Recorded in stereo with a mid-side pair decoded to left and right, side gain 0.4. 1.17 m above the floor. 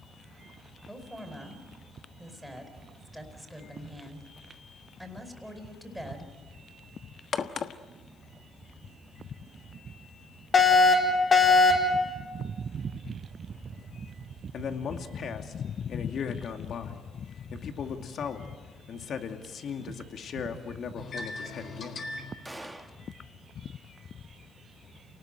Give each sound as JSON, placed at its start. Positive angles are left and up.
{"t": 0.9, "sound": "a woman speaking", "azimuth_deg": -5, "distance_m": 5.0}
{"t": 7.3, "sound": "a crack", "azimuth_deg": 50, "distance_m": 1.3}
{"t": 10.5, "sound": "a fire alarm", "azimuth_deg": 45, "distance_m": 5.0}
{"t": 14.5, "sound": "a man speaking", "azimuth_deg": 60, "distance_m": 2.5}
{"t": 21.0, "sound": "a microwave", "azimuth_deg": 50, "distance_m": 4.0}
{"t": 22.4, "sound": "a gunshot", "azimuth_deg": -15, "distance_m": 1.8}